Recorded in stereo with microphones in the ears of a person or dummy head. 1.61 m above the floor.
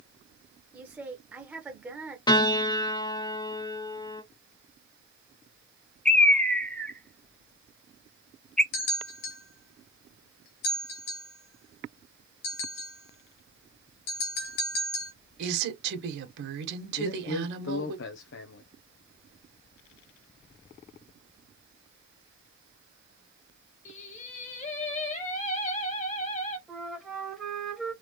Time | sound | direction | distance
0.7 | a woman speaking | 15° right (ahead or behind) | 1.3 m
2.3 | a piano | 20° left (ahead or behind) | 0.7 m
6.0 | a bird | 10° left (ahead or behind) | 0.9 m
8.7 | a bell | 50° left (ahead or behind) | 1.1 m
15.4 | a woman speaking | 55° right (ahead or behind) | 1.7 m
17.0 | a man speaking | 75° left (ahead or behind) | 0.7 m
23.9 | singing | 50° left (ahead or behind) | 1.6 m
26.7 | a flute | 5° right (ahead or behind) | 1.4 m